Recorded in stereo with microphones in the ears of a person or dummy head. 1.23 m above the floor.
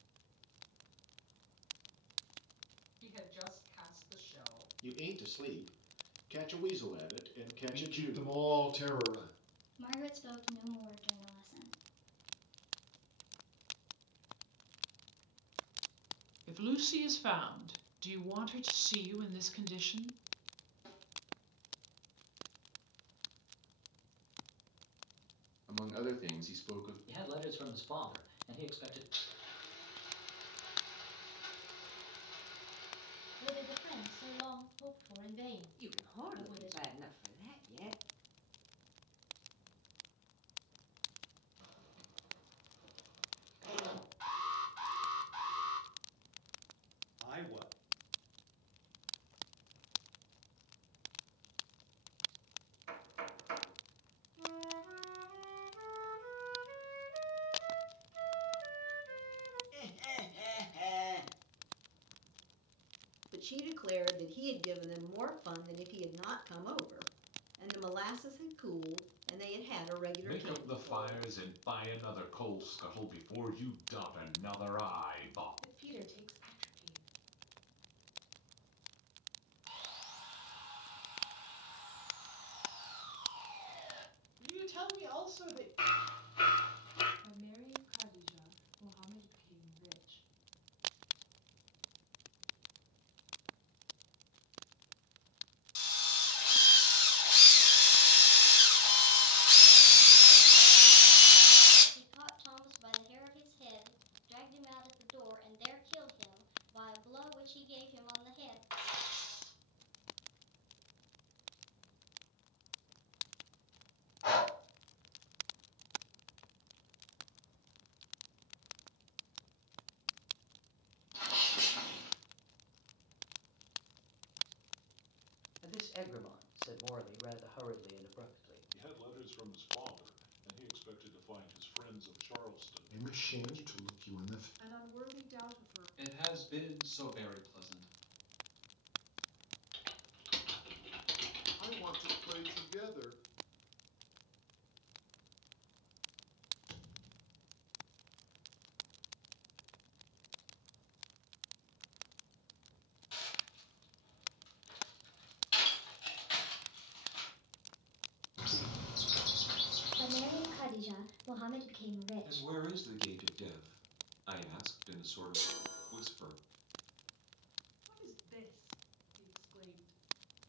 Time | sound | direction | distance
3.0 | a woman speaking | 15° right (ahead or behind) | 2.5 m
4.8 | a man speaking | 35° left (ahead or behind) | 1.7 m
7.7 | a man speaking | 35° left (ahead or behind) | 2 m
9.8 | a woman speaking | 45° left (ahead or behind) | 1.9 m
16.5 | a woman speaking | 65° right (ahead or behind) | 0.6 m
20.9 | a snare drum | 10° left (ahead or behind) | 1.8 m
25.7 | a man speaking | 15° right (ahead or behind) | 0.9 m
27.1 | a man speaking | 15° right (ahead or behind) | 1.5 m
29.1 | a blender | 25° left (ahead or behind) | 1.9 m
33.4 | a woman speaking | 40° left (ahead or behind) | 2.5 m
35.8 | a man speaking | 5° right (ahead or behind) | 0.6 m
41.6 | a zipper | 70° right (ahead or behind) | 0.9 m
44.2 | an alarm | 10° right (ahead or behind) | 2.5 m
47.2 | a man speaking | 65° right (ahead or behind) | 1.2 m
52.9 | knocking | 65° right (ahead or behind) | 0.8 m
54.4 | a flute | 70° right (ahead or behind) | 0.6 m
59.7 | laughter | 40° left (ahead or behind) | 0.8 m
63.3 | a woman speaking | 60° right (ahead or behind) | 0.7 m
70.2 | a man speaking | 80° left | 0.7 m
75.6 | a woman speaking | 25° right (ahead or behind) | 1.7 m
79.7 | sawing | 30° right (ahead or behind) | 2 m
84.4 | a woman speaking | 15° right (ahead or behind) | 0.9 m
85.8 | hammering | 30° left (ahead or behind) | 0.8 m
87.2 | a woman speaking | 15° right (ahead or behind) | 2.5 m
95.8 | a drill | 55° left (ahead or behind) | 0.9 m
102.0 | a woman speaking | 30° right (ahead or behind) | 1.3 m
108.7 | a dropped coin | 15° right (ahead or behind) | 2 m
114.2 | breathing | 50° left (ahead or behind) | 0.7 m
121.1 | a sneeze | 15° left (ahead or behind) | 1.0 m
125.6 | a man speaking | 15° left (ahead or behind) | 0.7 m
128.7 | a man speaking | 20° left (ahead or behind) | 1.4 m
132.9 | a man speaking | 75° left (ahead or behind) | 0.7 m
134.6 | a woman speaking | 60° right (ahead or behind) | 0.8 m
136.0 | a man speaking | 5° right (ahead or behind) | 2.5 m
139.7 | typing on a keyboard | 5° right (ahead or behind) | 1.5 m
141.6 | a man speaking | 40° left (ahead or behind) | 0.6 m
146.7 | a thud | 50° right (ahead or behind) | 1.5 m
153.1 | dishes clattering | 30° left (ahead or behind) | 1.2 m
158.4 | a bird | 55° left (ahead or behind) | 1.1 m
160.0 | a woman speaking | 20° right (ahead or behind) | 2.0 m
162.2 | a man speaking | 25° right (ahead or behind) | 0.8 m
165.3 | a chime | 35° right (ahead or behind) | 1.4 m
167.9 | a woman speaking | 60° right (ahead or behind) | 0.7 m